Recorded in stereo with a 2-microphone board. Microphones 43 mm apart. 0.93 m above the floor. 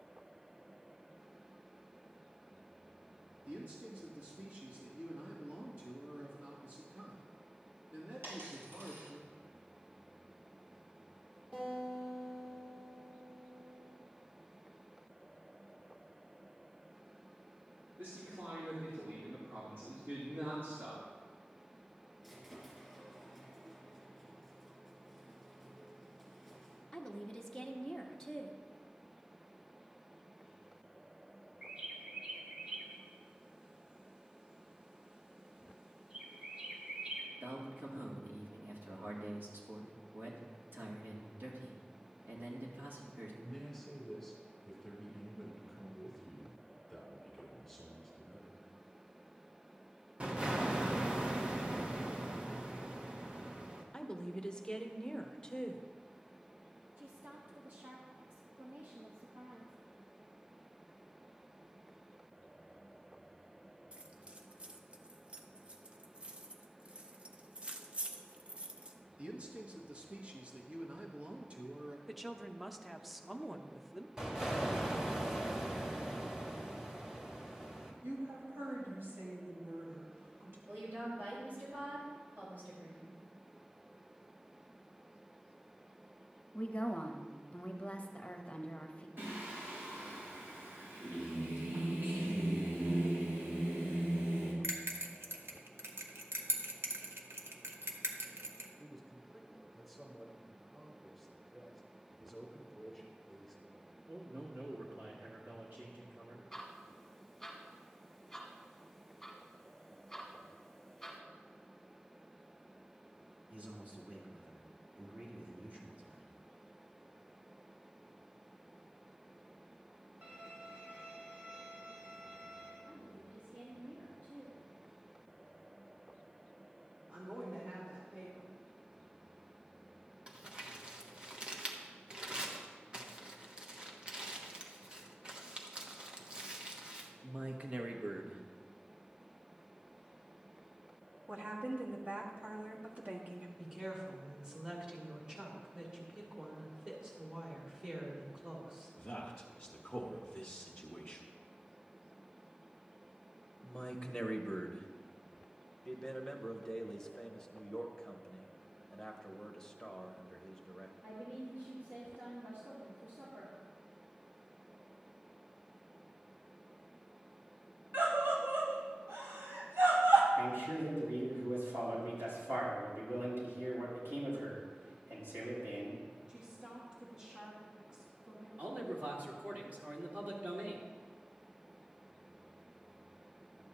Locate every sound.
3.5 s a man speaking: 60° right (ahead or behind), 2 m
8.2 s a dropped coin: 80° right, 5 m
11.5 s a guitar: 40° right (ahead or behind), 3 m
18.0 s a man speaking: 70° right (ahead or behind), 2.5 m
22.2 s a squeak: 10° right (ahead or behind), 4 m
26.9 s a woman speaking: 15° left (ahead or behind), 1.0 m
31.6 s a bird: 20° right (ahead or behind), 1.3 m
37.4 s a man speaking: 60° right (ahead or behind), 2 m
43.4 s a man speaking: 10° right (ahead or behind), 2.5 m
50.2 s an explosion: 30° right (ahead or behind), 1.0 m
53.9 s a woman speaking: 15° left (ahead or behind), 0.8 m
57.0 s a woman speaking: 50° right (ahead or behind), 0.8 m
63.9 s keys jangling: 30° right (ahead or behind), 0.7 m
69.2 s a man speaking: 30° right (ahead or behind), 1.0 m
72.1 s a woman speaking: 5° right (ahead or behind), 0.7 m
74.2 s an explosion: 10° right (ahead or behind), 1.4 m
78.0 s a woman speaking: 85° right, 4 m
80.7 s a woman speaking: 55° right (ahead or behind), 4 m
86.5 s a woman speaking: 30° left (ahead or behind), 0.7 m
89.2 s singing: 70° right (ahead or behind), 2 m
94.6 s a bell: 80° right, 0.9 m
98.8 s a man speaking: 10° right (ahead or behind), 3 m
104.1 s a man speaking: 40° right (ahead or behind), 1.6 m
106.5 s ticking: centre (ahead or behind), 1.7 m
113.5 s a man speaking: 40° right (ahead or behind), 2.5 m
120.2 s a violin: 65° right (ahead or behind), 3.5 m
122.9 s a woman speaking: 50° right (ahead or behind), 2 m
127.1 s a woman speaking: 45° right (ahead or behind), 2.5 m
130.3 s crumpling: 25° right (ahead or behind), 1.0 m
137.2 s a man speaking: 30° right (ahead or behind), 0.9 m
141.3 s a woman speaking: 45° right (ahead or behind), 1.6 m
143.6 s a woman speaking: 25° right (ahead or behind), 2 m
149.0 s a man speaking: 15° left (ahead or behind), 1.1 m
153.6 s a man speaking: 10° left (ahead or behind), 1.0 m
155.8 s a man speaking: 5° left (ahead or behind), 1.1 m
161.0 s a woman speaking: 55° right (ahead or behind), 1.8 m
167.9 s a scream: 75° right (ahead or behind), 2 m
170.4 s a man speaking: 85° right, 4 m
176.3 s a woman speaking: 20° right (ahead or behind), 1.4 m
178.6 s a man speaking: 45° right (ahead or behind), 1.9 m